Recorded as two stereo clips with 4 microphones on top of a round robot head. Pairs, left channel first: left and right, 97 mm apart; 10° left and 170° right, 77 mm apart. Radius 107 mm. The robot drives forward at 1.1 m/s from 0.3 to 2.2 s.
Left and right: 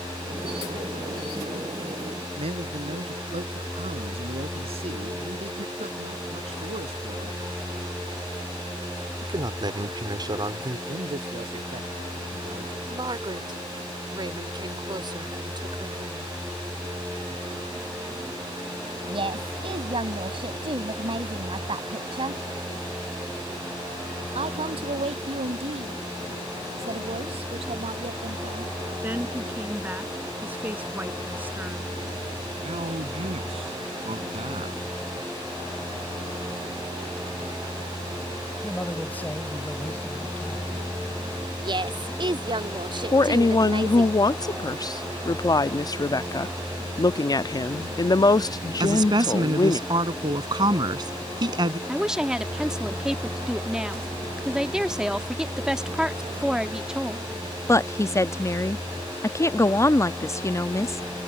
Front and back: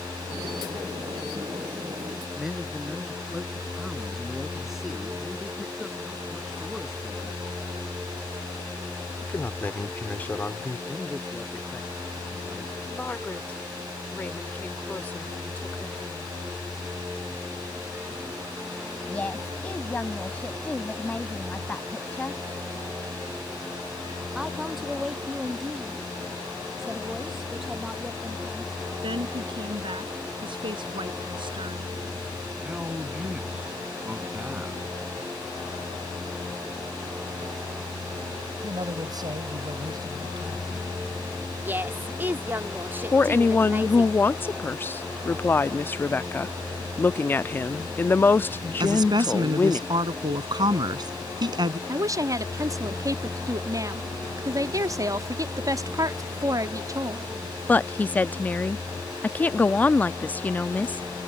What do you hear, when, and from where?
2.4 s a man speaking: 80° right
9.2 s a man speaking: 55° right
10.9 s a man speaking: 70° right
12.9 s a woman speaking: 55° right
19.1 s a woman speaking: 65° right
24.4 s a woman speaking: 80° right
29.0 s a woman speaking: 165° right
32.6 s a man speaking: 95° right
38.6 s a man speaking: 165° left
41.6 s a woman speaking: 110° right
43.1 s a woman speaking: 65° left
48.8 s a woman speaking: 135° right
51.9 s a woman speaking: 170° right
57.7 s a woman speaking: 65° left